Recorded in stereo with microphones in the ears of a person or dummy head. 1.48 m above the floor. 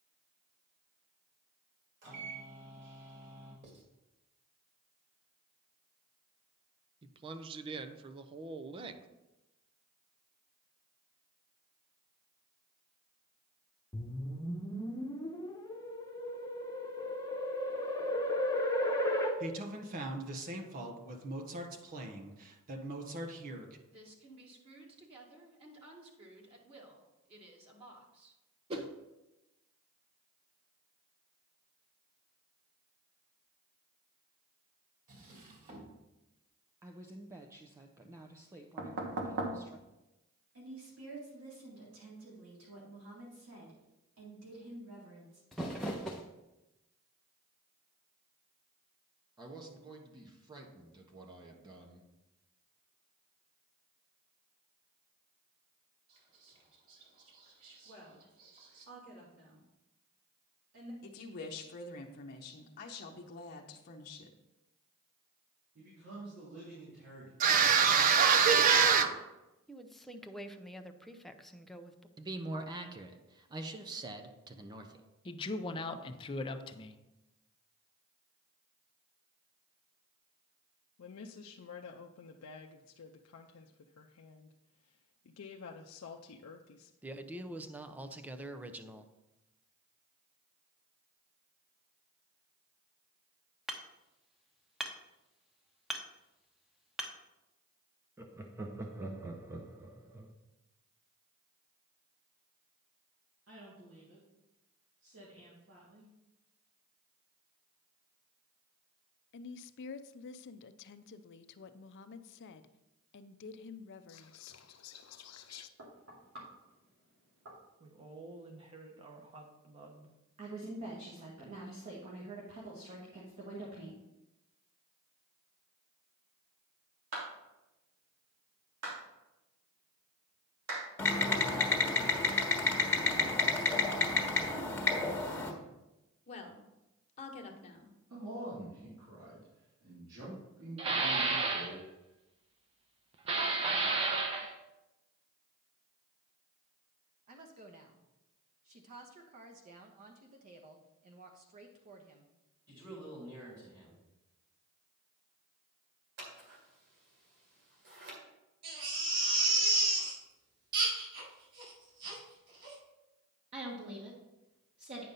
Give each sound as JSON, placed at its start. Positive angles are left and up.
{"t": 2.0, "sound": "a microwave", "side_deg": -70, "distance_m": 3.0}
{"t": 3.6, "sound": "writing", "side_deg": -45, "distance_m": 2.0}
{"t": 7.0, "sound": "a man speaking", "side_deg": -30, "distance_m": 0.7}
{"t": 13.9, "sound": "a whoosh", "side_deg": 15, "distance_m": 0.9}
{"t": 19.4, "sound": "a man speaking", "side_deg": -50, "distance_m": 1.1}
{"t": 23.9, "sound": "a woman speaking", "side_deg": -35, "distance_m": 1.8}
{"t": 28.7, "sound": "a whoosh", "side_deg": -30, "distance_m": 1.1}
{"t": 35.1, "sound": "a drawer", "side_deg": -45, "distance_m": 3.0}
{"t": 36.8, "sound": "a woman speaking", "side_deg": -15, "distance_m": 0.6}
{"t": 38.8, "sound": "knocking", "side_deg": -60, "distance_m": 1.1}
{"t": 40.5, "sound": "a woman speaking", "side_deg": -85, "distance_m": 3.5}
{"t": 45.5, "sound": "crumpling", "side_deg": 0, "distance_m": 0.6}
{"t": 49.4, "sound": "a man speaking", "side_deg": -25, "distance_m": 1.2}
{"t": 56.1, "sound": "whispering", "side_deg": -50, "distance_m": 4.0}
{"t": 57.9, "sound": "a woman speaking", "side_deg": -70, "distance_m": 3.5}
{"t": 61.0, "sound": "a woman speaking", "side_deg": 50, "distance_m": 0.7}
{"t": 65.8, "sound": "a man speaking", "side_deg": -80, "distance_m": 3.5}
{"t": 67.4, "sound": "a scream", "side_deg": -45, "distance_m": 0.9}
{"t": 69.7, "sound": "a woman speaking", "side_deg": 0, "distance_m": 0.6}
{"t": 72.2, "sound": "a man speaking", "side_deg": -25, "distance_m": 0.6}
{"t": 75.2, "sound": "a man speaking", "side_deg": 30, "distance_m": 0.7}
{"t": 81.0, "sound": "a woman speaking", "side_deg": 85, "distance_m": 0.5}
{"t": 87.0, "sound": "a man speaking", "side_deg": -10, "distance_m": 0.6}
{"t": 93.7, "sound": "hammering", "side_deg": 0, "distance_m": 1.0}
{"t": 98.2, "sound": "laughter", "side_deg": -15, "distance_m": 0.6}
{"t": 103.5, "sound": "a woman speaking", "side_deg": -70, "distance_m": 2.0}
{"t": 109.3, "sound": "a woman speaking", "side_deg": 65, "distance_m": 0.5}
{"t": 114.1, "sound": "whispering", "side_deg": 75, "distance_m": 0.6}
{"t": 115.8, "sound": "knocking", "side_deg": -75, "distance_m": 2.5}
{"t": 117.8, "sound": "a woman speaking", "side_deg": -35, "distance_m": 1.2}
{"t": 120.4, "sound": "a woman speaking", "side_deg": -35, "distance_m": 1.5}
{"t": 127.1, "sound": "a clap", "side_deg": -90, "distance_m": 3.5}
{"t": 131.0, "sound": "typing on a keyboard", "side_deg": 15, "distance_m": 1.4}
{"t": 136.3, "sound": "a woman speaking", "side_deg": 40, "distance_m": 1.3}
{"t": 138.1, "sound": "a man speaking", "side_deg": -70, "distance_m": 4.0}
{"t": 140.8, "sound": "dishes clattering", "side_deg": -35, "distance_m": 0.7}
{"t": 147.3, "sound": "a woman speaking", "side_deg": -45, "distance_m": 1.1}
{"t": 152.7, "sound": "a man speaking", "side_deg": -25, "distance_m": 3.5}
{"t": 156.2, "sound": "scissors", "side_deg": -60, "distance_m": 2.0}
{"t": 158.6, "sound": "a baby crying", "side_deg": -65, "distance_m": 5.0}
{"t": 163.5, "sound": "a woman speaking", "side_deg": -40, "distance_m": 1.6}